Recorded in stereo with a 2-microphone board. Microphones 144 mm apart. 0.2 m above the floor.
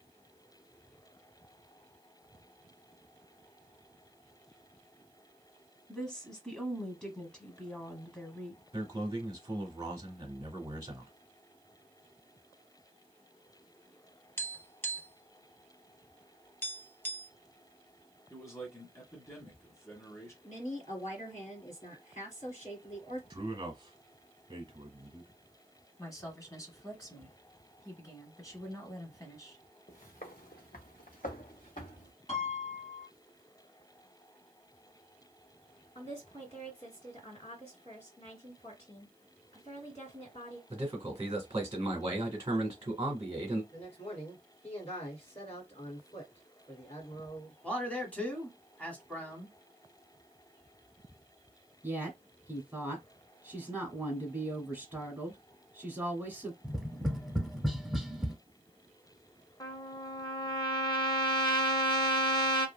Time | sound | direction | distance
5.9 | a woman speaking | 5° left (ahead or behind) | 1.1 m
8.7 | a man speaking | 25° right (ahead or behind) | 1.1 m
14.4 | tapping | 15° left (ahead or behind) | 0.7 m
18.3 | a man speaking | 20° left (ahead or behind) | 1.0 m
20.4 | a woman speaking | 60° left (ahead or behind) | 1.9 m
23.3 | a man speaking | 35° right (ahead or behind) | 1.2 m
26.0 | a woman speaking | 25° left (ahead or behind) | 1.2 m
29.9 | footsteps | 60° left (ahead or behind) | 0.9 m
32.3 | a piano | 50° left (ahead or behind) | 1.6 m
36.0 | a woman speaking | 40° left (ahead or behind) | 2 m
40.7 | a man speaking | 30° right (ahead or behind) | 1.2 m
43.7 | a man speaking | 45° left (ahead or behind) | 1.9 m
47.6 | a man speaking | 10° left (ahead or behind) | 1.4 m
51.8 | a woman speaking | 15° right (ahead or behind) | 1.1 m
56.6 | tapping | centre (ahead or behind) | 0.6 m
59.6 | a trumpet | 30° left (ahead or behind) | 0.6 m